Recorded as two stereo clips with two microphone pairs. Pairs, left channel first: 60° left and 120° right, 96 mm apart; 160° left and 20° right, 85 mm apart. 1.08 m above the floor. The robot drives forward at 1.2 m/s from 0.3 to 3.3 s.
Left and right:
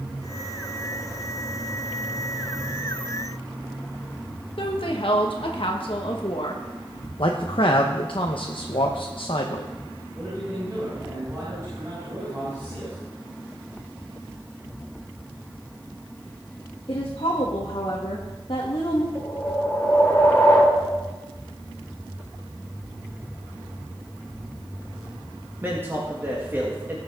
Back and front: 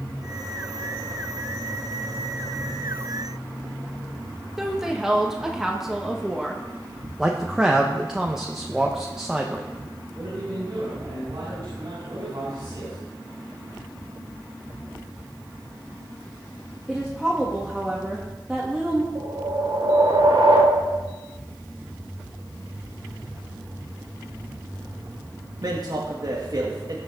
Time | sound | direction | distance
4.6 | a woman speaking | 65° left | 1.4 m
7.2 | a man speaking | 65° left | 1.0 m
10.1 | a man speaking | 65° right | 6.5 m
16.9 | a woman speaking | 70° left | 1.7 m
19.1 | a whoosh | 15° right | 2.5 m
25.6 | a man speaking | 55° right | 1.8 m